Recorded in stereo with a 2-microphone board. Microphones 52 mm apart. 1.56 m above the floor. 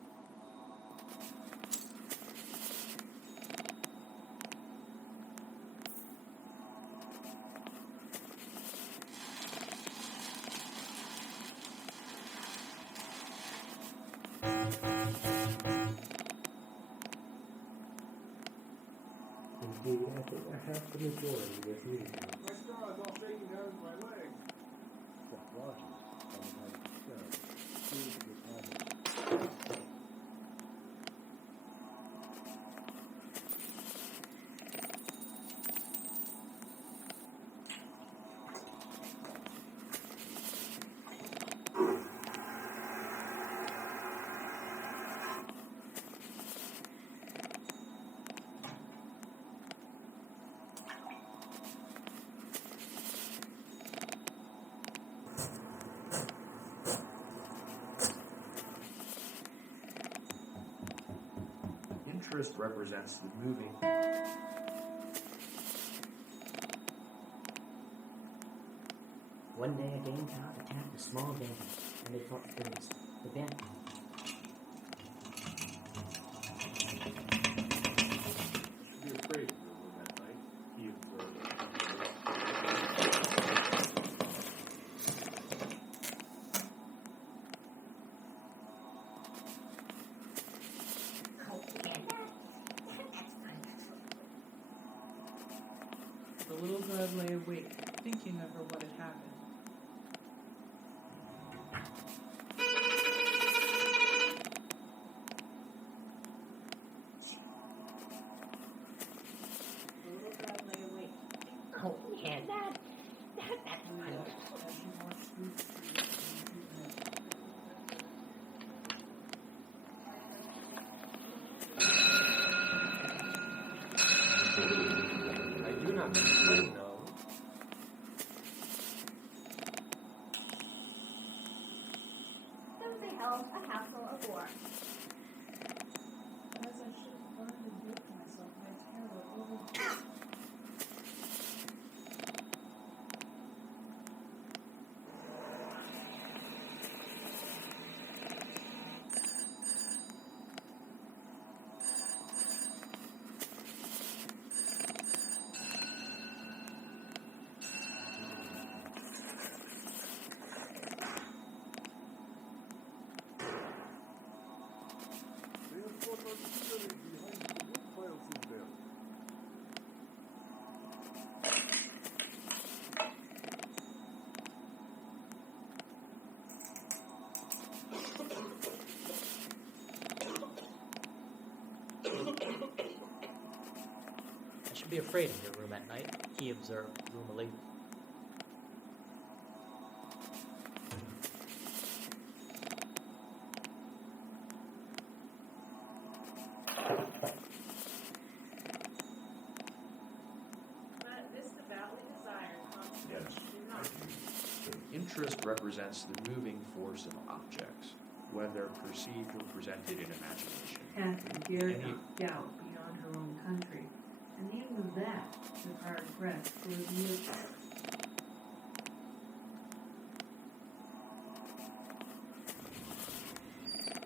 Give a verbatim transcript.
I think I have the majority with me. I still I was all shaking down with my legs. What Rogers sometimes discovered seems to get honest. Interest represents the moving. One day a gamecock attacked a small bandit, and they fought fiercely. The bandit. Should be afraid of the room that night, he observed. The little girl lay awake, thinking over what had happened. The little girl lay awake. Oh, yeah, that, that, that's wonderful. As she walked through the streets I do not complain, no. Then they held a council of war. As I should have learned to do for myself, my terror overwhelmed. I should be afraid in your room at night, he observed gloomily. Interest represents the moving force of objects, whether perceived or presented in imagination. Catherine dared Any... not doubt beyond her own country, and even of that, the hard pressed for a view.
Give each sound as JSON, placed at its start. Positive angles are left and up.
{"t": 1.7, "sound": "keys jangling", "side_deg": -10, "distance_m": 0.5}
{"t": 5.9, "sound": "a dropped coin", "side_deg": -70, "distance_m": 2.0}
{"t": 9.1, "sound": "crumpling", "side_deg": 5, "distance_m": 2.5}
{"t": 14.4, "sound": "an alarm", "side_deg": 35, "distance_m": 3.5}
{"t": 19.6, "sound": "a man speaking", "side_deg": 80, "distance_m": 1.1}
{"t": 22.4, "sound": "a man speaking", "side_deg": -85, "distance_m": 2.0}
{"t": 25.3, "sound": "a man speaking", "side_deg": 35, "distance_m": 0.5}
{"t": 29.1, "sound": "breaking glass", "side_deg": -20, "distance_m": 1.3}
{"t": 33.5, "sound": "a dropped coin", "side_deg": 5, "distance_m": 1.3}
{"t": 37.6, "sound": "chewing", "side_deg": 65, "distance_m": 2.5}
{"t": 41.7, "sound": "a toilet flushing", "side_deg": -60, "distance_m": 2.5}
{"t": 48.6, "sound": "a microwave", "side_deg": 40, "distance_m": 2.0}
{"t": 50.8, "sound": "a splash", "side_deg": 10, "distance_m": 1.6}
{"t": 55.3, "sound": "chopping", "side_deg": -60, "distance_m": 0.6}
{"t": 60.3, "sound": "tapping", "side_deg": -80, "distance_m": 2.5}
{"t": 62.0, "sound": "a man speaking", "side_deg": -65, "distance_m": 1.2}
{"t": 63.8, "sound": "a guitar", "side_deg": -45, "distance_m": 0.8}
{"t": 69.5, "sound": "a man speaking", "side_deg": -30, "distance_m": 1.1}
{"t": 73.6, "sound": "a rattle", "side_deg": 10, "distance_m": 0.8}
{"t": 78.8, "sound": "a man speaking", "side_deg": 40, "distance_m": 3.0}
{"t": 81.2, "sound": "a rattle", "side_deg": 15, "distance_m": 1.3}
{"t": 82.8, "sound": "writing", "side_deg": 15, "distance_m": 0.8}
{"t": 85.9, "sound": "tape being pulled", "side_deg": -5, "distance_m": 0.9}
{"t": 91.4, "sound": "laughter", "side_deg": -80, "distance_m": 1.7}
{"t": 96.4, "sound": "a woman speaking", "side_deg": 10, "distance_m": 1.4}
{"t": 101.1, "sound": "a drawer", "side_deg": -55, "distance_m": 2.0}
{"t": 102.6, "sound": "a violin", "side_deg": 15, "distance_m": 0.9}
{"t": 107.2, "sound": "whispering", "side_deg": 80, "distance_m": 0.7}
{"t": 110.0, "sound": "a woman speaking", "side_deg": -20, "distance_m": 1.5}
{"t": 111.7, "sound": "laughter", "side_deg": -30, "distance_m": 0.5}
{"t": 113.8, "sound": "a woman speaking", "side_deg": 60, "distance_m": 3.5}
{"t": 115.9, "sound": "dishes clattering", "side_deg": 20, "distance_m": 0.6}
{"t": 121.8, "sound": "a bell", "side_deg": -20, "distance_m": 0.7}
{"t": 125.6, "sound": "a man speaking", "side_deg": -25, "distance_m": 1.0}
{"t": 130.3, "sound": "a bell", "side_deg": -65, "distance_m": 0.9}
{"t": 132.8, "sound": "a woman speaking", "side_deg": -55, "distance_m": 2.5}
{"t": 136.5, "sound": "a woman speaking", "side_deg": -80, "distance_m": 1.7}
{"t": 139.7, "sound": "a cough", "side_deg": -5, "distance_m": 1.7}
{"t": 145.1, "sound": "sawing", "side_deg": 70, "distance_m": 1.8}
{"t": 149.1, "sound": "a phone ringing", "side_deg": -60, "distance_m": 3.0}
{"t": 155.5, "sound": "a bell", "side_deg": 15, "distance_m": 1.8}
{"t": 158.9, "sound": "keys jangling", "side_deg": -55, "distance_m": 2.0}
{"t": 161.0, "sound": "a gunshot", "side_deg": -80, "distance_m": 3.5}
{"t": 165.7, "sound": "a man speaking", "side_deg": 65, "distance_m": 0.7}
{"t": 171.4, "sound": "crushing", "side_deg": 40, "distance_m": 0.9}
{"t": 176.5, "sound": "a crack", "side_deg": -65, "distance_m": 1.7}
{"t": 177.9, "sound": "a cough", "side_deg": 10, "distance_m": 1.7}
{"t": 184.7, "sound": "a man speaking", "side_deg": 10, "distance_m": 0.7}
{"t": 190.9, "sound": "a thud", "side_deg": -10, "distance_m": 0.9}
{"t": 196.7, "sound": "breaking glass", "side_deg": 25, "distance_m": 1.7}
{"t": 201.0, "sound": "a woman speaking", "side_deg": -65, "distance_m": 3.0}
{"t": 203.0, "sound": "a man speaking", "side_deg": 55, "distance_m": 3.0}
{"t": 204.9, "sound": "a man speaking", "side_deg": 5, "distance_m": 1.1}
{"t": 210.9, "sound": "a woman speaking", "side_deg": -60, "distance_m": 3.5}
{"t": 217.2, "sound": "footsteps", "side_deg": -55, "distance_m": 2.5}
{"t": 222.6, "sound": "a squeak", "side_deg": 20, "distance_m": 1.8}